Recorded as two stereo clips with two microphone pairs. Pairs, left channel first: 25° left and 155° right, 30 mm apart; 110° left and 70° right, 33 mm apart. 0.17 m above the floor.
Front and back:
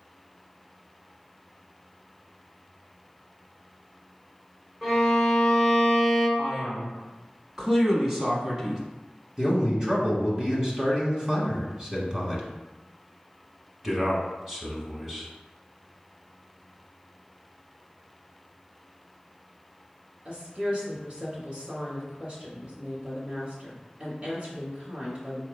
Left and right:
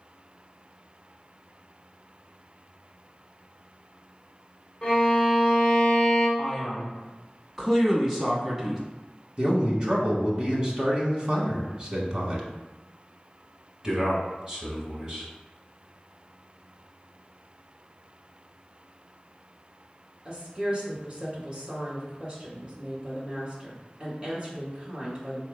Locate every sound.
4.8 s a violin: 140° left, 1.6 m
6.4 s a man speaking: 145° right, 1.0 m
9.4 s a man speaking: 105° right, 1.3 m
13.8 s a man speaking: 95° right, 1.3 m
20.2 s a woman speaking: 125° right, 1.9 m